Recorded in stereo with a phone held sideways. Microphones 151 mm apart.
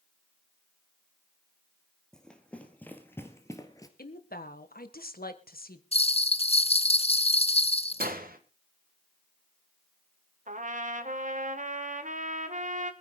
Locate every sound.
2.1 s running footsteps: 5° left (ahead or behind), 2.0 m; by 3.9 s 25° left (ahead or behind), 1.7 m
4.0 s a woman speaking: 85° left, 1.4 m
5.9 s a bell: 40° left (ahead or behind), 0.6 m
8.0 s a gunshot: 75° right (ahead or behind), 1.4 m
10.5 s a trumpet: 60° right (ahead or behind), 1.2 m